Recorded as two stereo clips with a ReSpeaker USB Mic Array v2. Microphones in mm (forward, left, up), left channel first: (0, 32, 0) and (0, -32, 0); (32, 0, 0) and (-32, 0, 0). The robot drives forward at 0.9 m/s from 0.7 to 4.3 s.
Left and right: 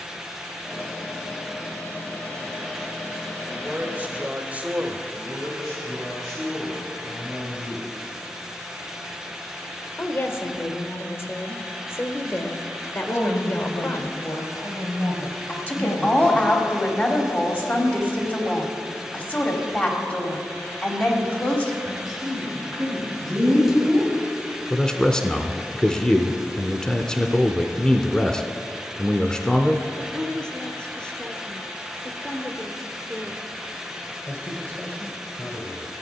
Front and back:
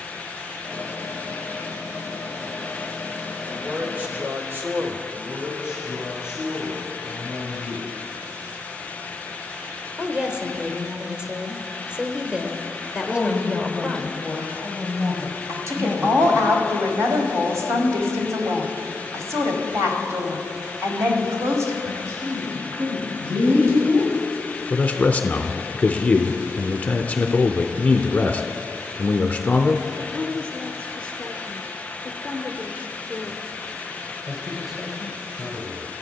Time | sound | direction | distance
3.5 | a man speaking | 110° right | 1.2 m
5.1 | a man speaking | 105° left | 4.5 m
10.0 | a woman speaking | 120° left | 1.1 m
13.1 | a woman speaking | 75° left | 2.5 m
15.5 | a woman speaking | 150° left | 1.8 m
21.9 | a woman speaking | 175° right | 2 m
24.7 | a man speaking | 30° left | 0.8 m
30.0 | a woman speaking | 40° left | 1.1 m
34.3 | a man speaking | 100° left | 1.3 m